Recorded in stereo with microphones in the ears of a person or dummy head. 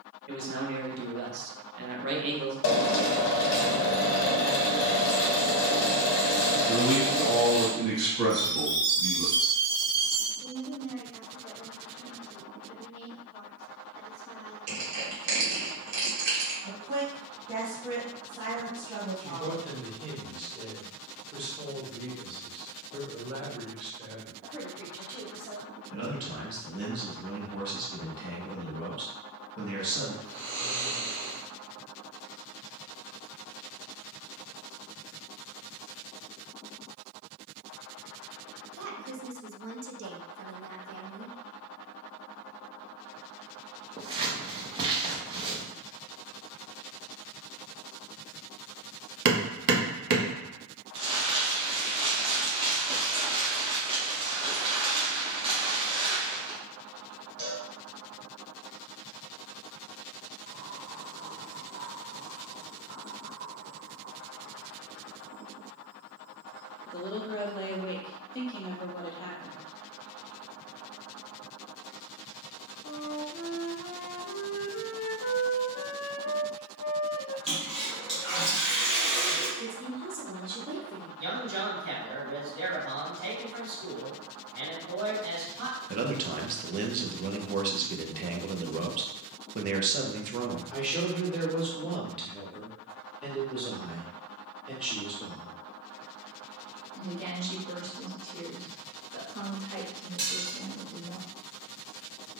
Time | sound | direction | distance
0.3 | a man speaking | 55° right (ahead or behind) | 0.9 m
2.6 | a drill | 70° left (ahead or behind) | 0.7 m
6.7 | a man speaking | 75° right (ahead or behind) | 1.6 m
8.3 | a chime | 25° right (ahead or behind) | 1.0 m
10.4 | a woman speaking | 20° left (ahead or behind) | 0.8 m
14.7 | crushing | 85° right | 1.2 m
16.6 | a woman speaking | 20° right (ahead or behind) | 1.6 m
19.2 | a man speaking | 25° right (ahead or behind) | 1.4 m
24.4 | a woman speaking | 10° right (ahead or behind) | 0.9 m
25.9 | a man speaking | 45° right (ahead or behind) | 1.4 m
30.2 | snoring | 65° right (ahead or behind) | 1.1 m
38.8 | a woman speaking | 75° right (ahead or behind) | 0.6 m
44.0 | scissors | 20° right (ahead or behind) | 0.6 m
49.2 | hammering | 55° right (ahead or behind) | 0.7 m
51.0 | crumpling | 25° right (ahead or behind) | 0.6 m
57.4 | a cowbell | 25° right (ahead or behind) | 1.5 m
60.5 | boiling | 40° right (ahead or behind) | 1.2 m
66.9 | a woman speaking | 25° left (ahead or behind) | 0.7 m
72.8 | a flute | 70° left (ahead or behind) | 0.7 m
77.5 | a toilet flushing | 5° right (ahead or behind) | 0.8 m
79.6 | a woman speaking | 35° right (ahead or behind) | 1.1 m
81.2 | a man speaking | 75° right (ahead or behind) | 1.2 m
85.9 | a man speaking | 35° right (ahead or behind) | 0.5 m
90.7 | a man speaking | centre (ahead or behind) | 1.0 m
97.0 | a woman speaking | 70° right (ahead or behind) | 1.0 m
100.2 | dishes clattering | 15° right (ahead or behind) | 1.4 m